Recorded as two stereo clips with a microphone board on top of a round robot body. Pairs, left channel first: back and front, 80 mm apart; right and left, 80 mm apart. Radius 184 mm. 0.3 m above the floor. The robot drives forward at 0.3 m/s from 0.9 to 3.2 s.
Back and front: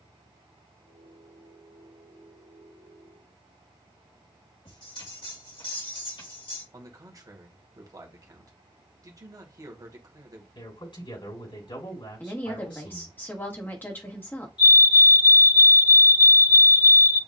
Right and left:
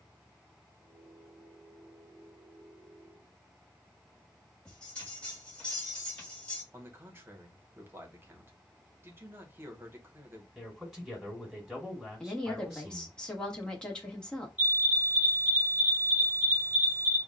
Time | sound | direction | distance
4.7 | a bell | 165° right | 1.8 m
6.7 | a man speaking | 35° left | 1.4 m
10.6 | a man speaking | straight behind | 4 m
12.2 | a woman speaking | 155° right | 1.4 m
14.6 | a fire alarm | 175° left | 4 m